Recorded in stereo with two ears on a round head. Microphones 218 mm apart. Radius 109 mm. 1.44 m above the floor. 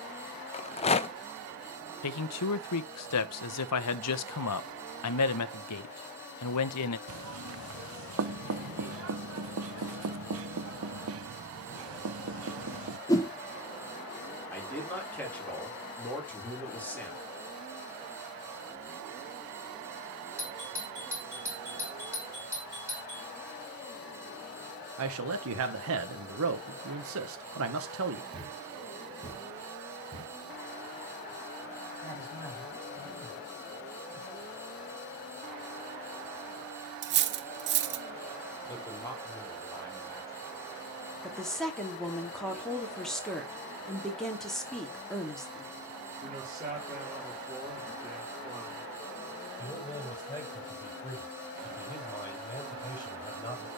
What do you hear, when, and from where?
0.5 s a rattle: 25° left (ahead or behind), 0.7 m
2.0 s a man speaking: 75° left (ahead or behind), 1.0 m
7.1 s knocking: 60° right (ahead or behind), 0.9 m
13.1 s a whoosh: 15° left (ahead or behind), 1.1 m
14.5 s a man speaking: 5° left (ahead or behind), 5 m
20.4 s a doorbell: 10° right (ahead or behind), 7 m
25.0 s a man speaking: 60° right (ahead or behind), 1.5 m
28.3 s a thud: 20° right (ahead or behind), 4 m
32.0 s a woman speaking: 10° left (ahead or behind), 6.5 m
37.0 s cutlery clinking: 45° right (ahead or behind), 1.0 m
38.7 s a man speaking: 15° left (ahead or behind), 5.5 m
41.2 s a woman speaking: centre (ahead or behind), 2.5 m
46.2 s a man speaking: 20° right (ahead or behind), 4 m
49.6 s a man speaking: 15° left (ahead or behind), 6.5 m